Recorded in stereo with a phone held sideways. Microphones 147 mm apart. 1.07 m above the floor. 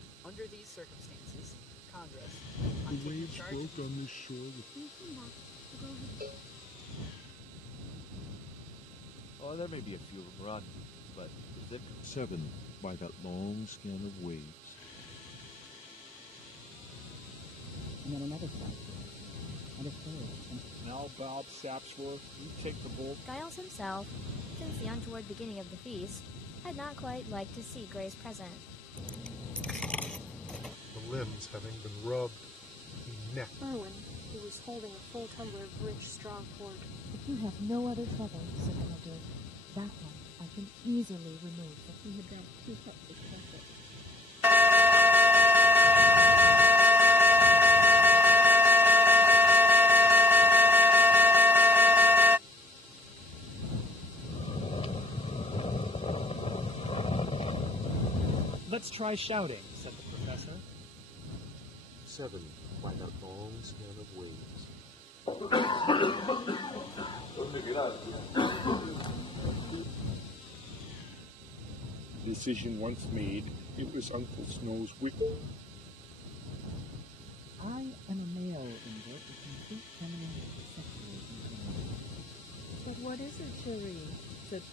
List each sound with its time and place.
0.2 s a man speaking: 5° left (ahead or behind)
2.9 s a man speaking: 60° left (ahead or behind)
4.8 s a woman speaking: 10° left (ahead or behind)
6.2 s a cowbell: 85° right
9.4 s a man speaking: 40° left (ahead or behind)
12.0 s a man speaking: 60° left (ahead or behind)
18.0 s a man speaking: 30° right (ahead or behind)
20.8 s a man speaking: 45° right (ahead or behind)
23.2 s a woman speaking: centre (ahead or behind)
29.0 s a dropped coin: 10° left (ahead or behind)
30.9 s a man speaking: 5° left (ahead or behind)
33.6 s a woman speaking: 20° right (ahead or behind)
37.1 s a woman speaking: 30° right (ahead or behind)
42.0 s a woman speaking: 55° right (ahead or behind)
44.4 s an alarm: 15° right (ahead or behind)
54.3 s snoring: 45° left (ahead or behind)
58.7 s a man speaking: 40° right (ahead or behind)
62.1 s a man speaking: 30° right (ahead or behind)
65.3 s a cough: 35° left (ahead or behind)
72.2 s a man speaking: 55° right (ahead or behind)
75.2 s a cowbell: 30° right (ahead or behind)
77.6 s a man speaking: 60° right (ahead or behind)
82.8 s a woman speaking: 65° left (ahead or behind)